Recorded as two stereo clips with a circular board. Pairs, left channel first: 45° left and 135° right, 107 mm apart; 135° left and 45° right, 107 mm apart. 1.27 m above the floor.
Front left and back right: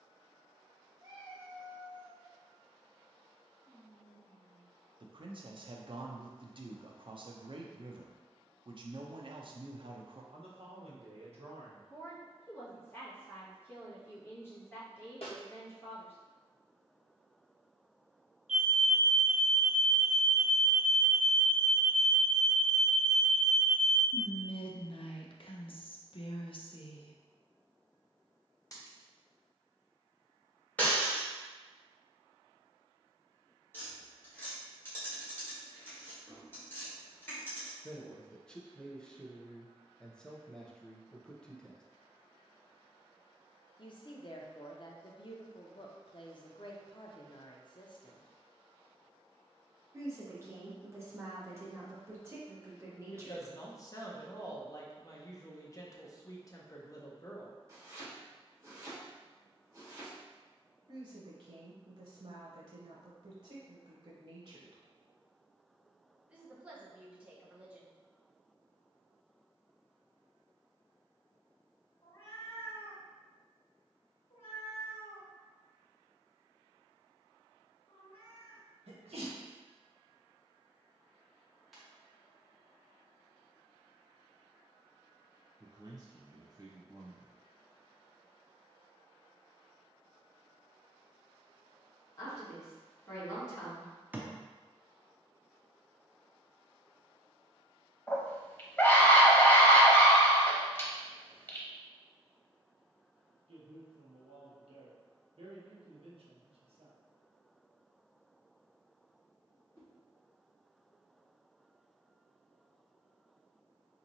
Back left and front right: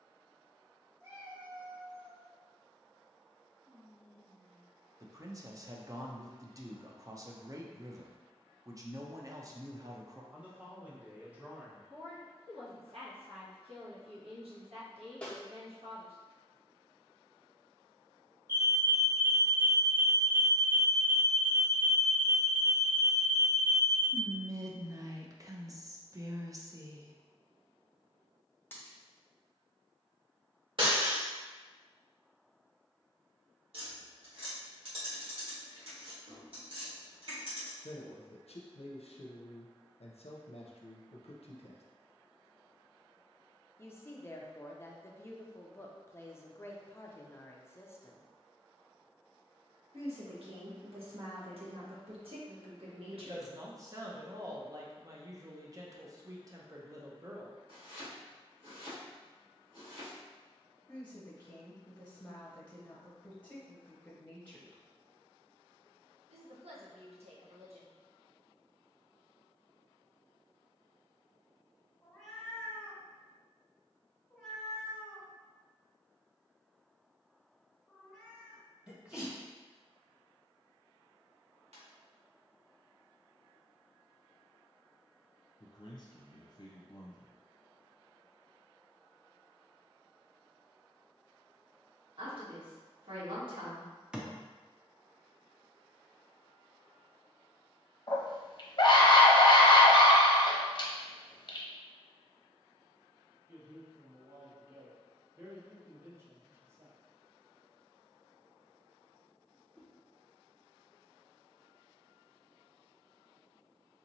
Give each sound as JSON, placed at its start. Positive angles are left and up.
{"t": 1.0, "sound": "a cat meowing", "azimuth_deg": -95, "distance_m": 1.5}
{"t": 3.6, "sound": "whispering", "azimuth_deg": -45, "distance_m": 1.8}
{"t": 5.0, "sound": "a man speaking", "azimuth_deg": -100, "distance_m": 0.5}
{"t": 10.3, "sound": "a man speaking", "azimuth_deg": -120, "distance_m": 1.0}
{"t": 11.9, "sound": "a woman speaking", "azimuth_deg": -20, "distance_m": 1.6}
{"t": 15.2, "sound": "a snare drum", "azimuth_deg": 60, "distance_m": 0.9}
{"t": 18.5, "sound": "a fire alarm", "azimuth_deg": -60, "distance_m": 1.1}
{"t": 24.1, "sound": "whispering", "azimuth_deg": 10, "distance_m": 0.5}
{"t": 28.7, "sound": "a dropped coin", "azimuth_deg": 75, "distance_m": 0.7}
{"t": 30.8, "sound": "breaking glass", "azimuth_deg": -25, "distance_m": 1.4}
{"t": 33.7, "sound": "tapping", "azimuth_deg": -25, "distance_m": 1.8}
{"t": 37.8, "sound": "a man speaking", "azimuth_deg": 125, "distance_m": 0.6}
{"t": 43.8, "sound": "a woman speaking", "azimuth_deg": 75, "distance_m": 0.5}
{"t": 49.9, "sound": "a woman speaking", "azimuth_deg": -70, "distance_m": 1.0}
{"t": 53.1, "sound": "a woman speaking", "azimuth_deg": 0, "distance_m": 0.6}
{"t": 57.7, "sound": "chopping", "azimuth_deg": -75, "distance_m": 1.3}
{"t": 60.9, "sound": "a woman speaking", "azimuth_deg": -155, "distance_m": 0.7}
{"t": 66.3, "sound": "a woman speaking", "azimuth_deg": -55, "distance_m": 1.0}
{"t": 72.0, "sound": "a cat meowing", "azimuth_deg": 50, "distance_m": 1.1}
{"t": 78.9, "sound": "a sneeze", "azimuth_deg": -130, "distance_m": 1.3}
{"t": 81.7, "sound": "a ringtone", "azimuth_deg": -45, "distance_m": 1.3}
{"t": 85.6, "sound": "a man speaking", "azimuth_deg": 175, "distance_m": 0.6}
{"t": 92.2, "sound": "a woman speaking", "azimuth_deg": -10, "distance_m": 1.8}
{"t": 94.1, "sound": "a thud", "azimuth_deg": -105, "distance_m": 0.6}
{"t": 98.1, "sound": "a scream", "azimuth_deg": 110, "distance_m": 0.8}
{"t": 103.5, "sound": "a man speaking", "azimuth_deg": -110, "distance_m": 1.0}
{"t": 109.8, "sound": "a whoosh", "azimuth_deg": 60, "distance_m": 0.9}